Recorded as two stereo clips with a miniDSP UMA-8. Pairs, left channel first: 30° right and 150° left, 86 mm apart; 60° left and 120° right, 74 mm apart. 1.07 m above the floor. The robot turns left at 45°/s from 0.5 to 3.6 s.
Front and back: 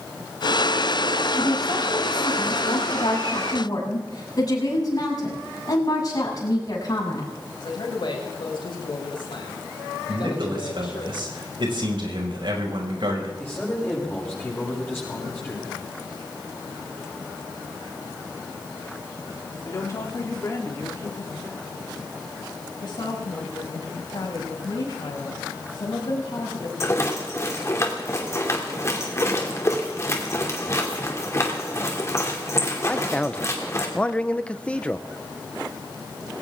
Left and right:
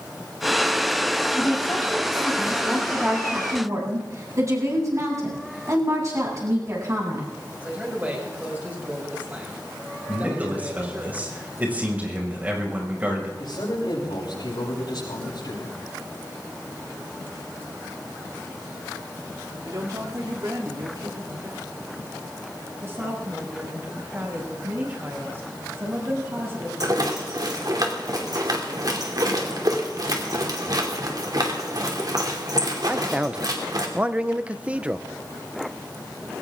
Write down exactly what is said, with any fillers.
Captain Morton, the dragoons mounted, then marched out to meet their comrade. As I turned away, he closed his door with a slam. Nicholas felt this. It seemed to him that everyone regarded it. A sudden impulse came over the despondent student. We don't talk for you, Brandon. You're keeping the check. The sophomores were crowded with many trials, some of them positive. Found him, wandering in the cathedral.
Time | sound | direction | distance
1.4 | a woman speaking | 30° left | 7.5 m
7.6 | a man speaking | 50° right | 5.5 m
10.1 | a man speaking | 170° left | 5.5 m
13.4 | a man speaking | 40° left | 6.5 m
19.6 | a woman speaking | 80° right | 3 m
22.8 | a woman speaking | 60° right | 6 m
26.8 | a rattle | 85° right | 2.5 m
32.9 | a man speaking | 80° right | 0.7 m